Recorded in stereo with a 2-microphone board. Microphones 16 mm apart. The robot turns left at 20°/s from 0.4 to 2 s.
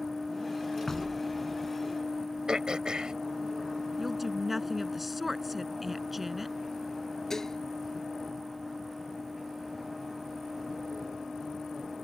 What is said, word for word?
You'll do nothing of the sort, said Aunt Janet.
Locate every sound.
0.9 s knocking: 25° left (ahead or behind); by 2.0 s 5° left (ahead or behind)
2.5 s throat clearing: 55° right (ahead or behind)
4.0 s a woman speaking: 10° right (ahead or behind)
7.3 s dishes clattering: 30° left (ahead or behind)